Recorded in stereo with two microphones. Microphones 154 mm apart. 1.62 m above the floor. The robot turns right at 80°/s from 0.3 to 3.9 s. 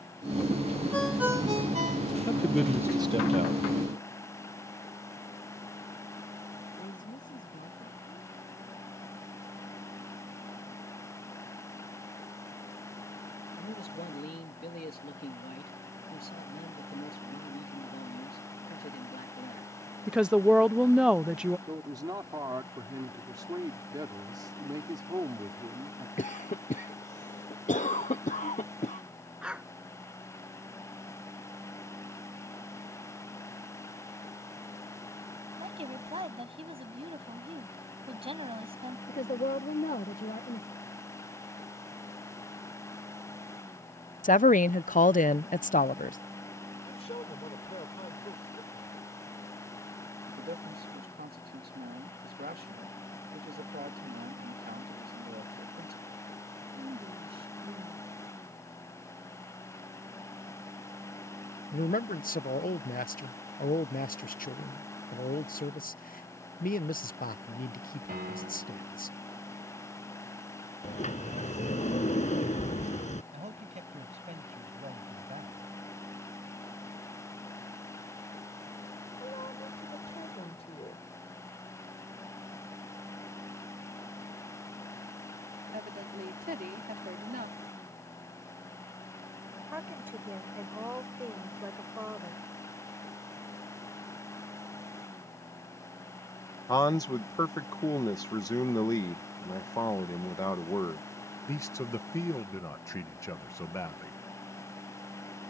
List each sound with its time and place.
0.9 s a ringtone: 170° left; by 2.5 s 65° right
2.3 s a man speaking: 150° left; by 3.6 s 95° right
6.8 s a woman speaking: 55° left (ahead or behind)
13.6 s a man speaking: 70° left (ahead or behind)
20.1 s a woman speaking: 5° right (ahead or behind)
21.7 s a man speaking: 25° right (ahead or behind)
26.2 s a cough: 55° left (ahead or behind)
29.4 s a dog barking: 5° right (ahead or behind)
35.6 s a woman speaking: 35° right (ahead or behind)
39.1 s a woman speaking: 60° left (ahead or behind)
44.2 s a woman speaking: 60° left (ahead or behind)
46.8 s a man speaking: 40° left (ahead or behind)
50.3 s a man speaking: 80° right
56.7 s a woman speaking: 35° right (ahead or behind)
61.7 s a man speaking: 65° left (ahead or behind)
68.1 s a piano: 70° right (ahead or behind)
70.8 s a sliding door: 50° left (ahead or behind)
73.3 s a man speaking: 50° right (ahead or behind)
79.2 s a woman speaking: 40° left (ahead or behind)
85.7 s a woman speaking: 65° right (ahead or behind)
89.7 s a woman speaking: 15° right (ahead or behind)
96.7 s a man speaking: 25° left (ahead or behind)
101.5 s a man speaking: 20° left (ahead or behind)